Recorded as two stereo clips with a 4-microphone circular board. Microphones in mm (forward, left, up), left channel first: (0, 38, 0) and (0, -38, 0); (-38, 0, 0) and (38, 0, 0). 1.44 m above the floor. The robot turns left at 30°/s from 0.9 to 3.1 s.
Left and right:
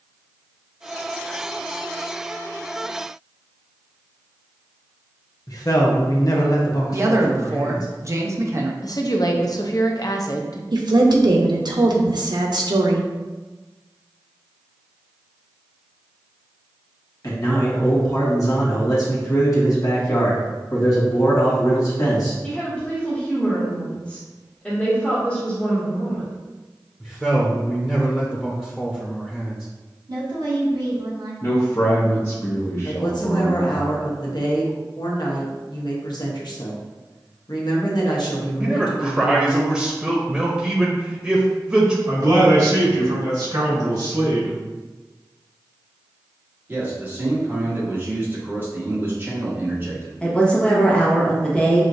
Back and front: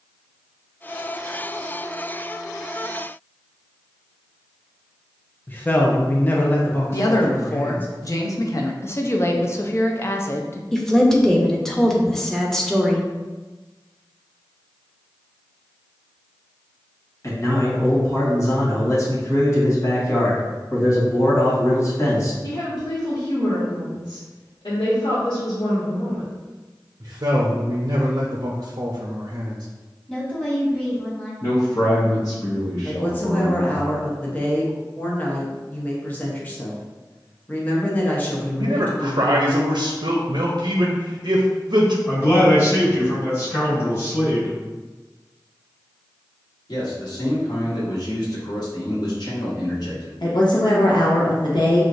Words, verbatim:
We felt like we never let the ball The other slip out of our four, hands. James McKenna, acidulate with sulfuric acid. He fled to David and told him the sad story. At night, old Parvenzano lets me through to his backyard, where there's a board-off Riddles fence. He had a playful humor in the woods, and they thought this was one of the moments. We felt like we never let the box fall from our hands. Note the way you breathe, Winland. No fragments merely At shuffled whatsoever around. hour of the day or night you may present yourself, remember that I shall be He ready never to meet cries you. over spilt milk, even if the... I'm glad I saved you from that scoundrel Slade. Yes, the same kind that was used to cross the English Channel interjected. At whatsoever hour of the day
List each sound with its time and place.
5.5 s a man speaking: 115° left, 0.6 m
6.9 s a man speaking: 140° right, 0.7 m
8.8 s a woman speaking: 125° left, 0.5 m
10.7 s a woman speaking: 95° right, 0.7 m
17.2 s a man speaking: 130° left, 1.6 m
22.4 s a woman speaking: 165° left, 1.3 m
27.0 s a man speaking: 10° left, 0.5 m
30.1 s a woman speaking: 105° right, 1.7 m
31.4 s a man speaking: 135° left, 0.9 m
32.9 s a woman speaking: 110° left, 0.8 m
38.6 s a man speaking: 10° right, 0.5 m
42.1 s a man speaking: 130° right, 1.9 m
46.7 s a man speaking: 155° right, 1.6 m
50.2 s a woman speaking: 165° left, 0.9 m